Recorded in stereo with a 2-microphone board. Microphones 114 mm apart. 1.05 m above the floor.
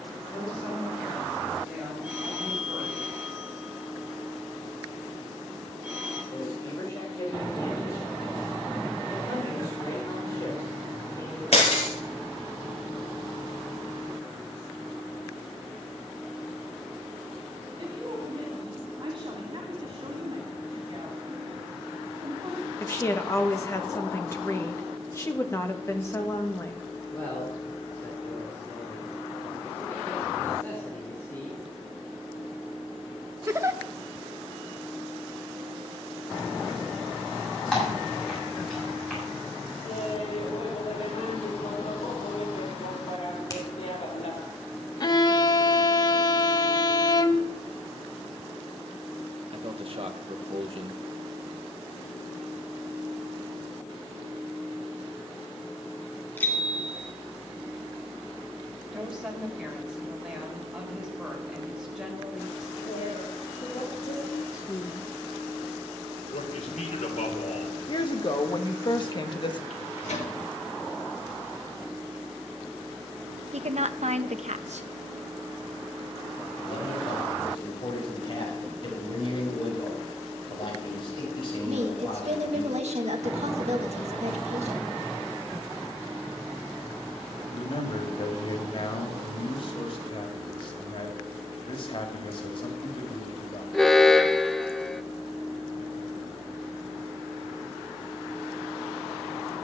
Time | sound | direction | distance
0.3 | a woman speaking | 15° left (ahead or behind) | 6.5 m
2.0 | a phone ringing | 5° right (ahead or behind) | 7.5 m
6.3 | a man speaking | 30° left (ahead or behind) | 4.5 m
11.5 | breaking glass | 60° left (ahead or behind) | 3.5 m
17.8 | a woman speaking | 40° right (ahead or behind) | 3 m
22.8 | a woman speaking | 25° left (ahead or behind) | 1.5 m
27.1 | a man speaking | 20° left (ahead or behind) | 3.5 m
33.5 | a giggle | 25° right (ahead or behind) | 0.6 m
37.7 | typing on a keyboard | centre (ahead or behind) | 7.5 m
39.8 | laughter | 60° left (ahead or behind) | 2.5 m
43.5 | a finger snap | 35° left (ahead or behind) | 2.5 m
45.0 | a violin | 35° left (ahead or behind) | 0.6 m
49.5 | a man speaking | 55° right (ahead or behind) | 1.3 m
56.4 | a bicycle bell | 20° left (ahead or behind) | 2 m
58.9 | a woman speaking | 5° right (ahead or behind) | 3.5 m
62.8 | a woman speaking | 75° left (ahead or behind) | 3 m
64.5 | a woman speaking | 30° left (ahead or behind) | 1.1 m
66.3 | a man speaking | 85° left | 3 m
67.9 | a woman speaking | 45° left (ahead or behind) | 1.3 m
69.7 | a microwave | 80° left | 2 m
73.5 | a woman speaking | 75° right (ahead or behind) | 0.6 m
76.5 | a man speaking | 45° left (ahead or behind) | 6 m
81.7 | a woman speaking | 70° right (ahead or behind) | 1.9 m
87.5 | a man speaking | 50° left (ahead or behind) | 2 m
93.7 | an alarm | 5° left (ahead or behind) | 0.6 m